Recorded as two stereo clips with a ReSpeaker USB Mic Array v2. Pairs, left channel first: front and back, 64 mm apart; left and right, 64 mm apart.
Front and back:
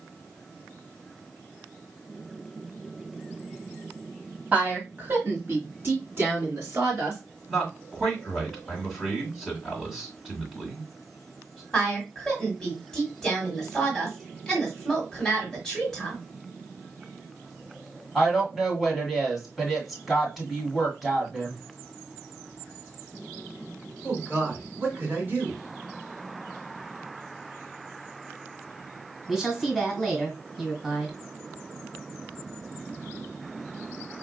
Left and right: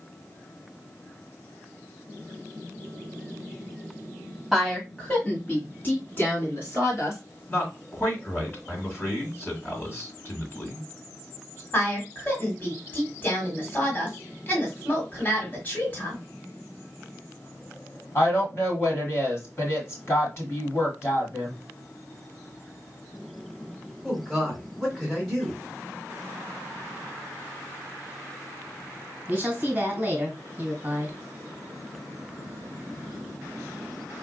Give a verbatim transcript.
Fire couldn't be deep down in the sawdust. Not quite right, I'm afraid, said Alice timidly. Fire couldn't be deep down in the sawdust and the smoke come out of the treetop. I don't know what it is, but it's got to be worked out of him. Oh God, what could I do? We shall see that later, he replied.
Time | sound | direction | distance
4.5 | a woman speaking | 170° left | 1.2 m
7.5 | a man speaking | 110° left | 1.8 m
11.7 | a woman speaking | 80° left | 1.7 m
18.1 | a woman speaking | 95° left | 1.7 m
24.0 | a man speaking | 165° left | 1.8 m
29.3 | a woman speaking | 95° right | 1.5 m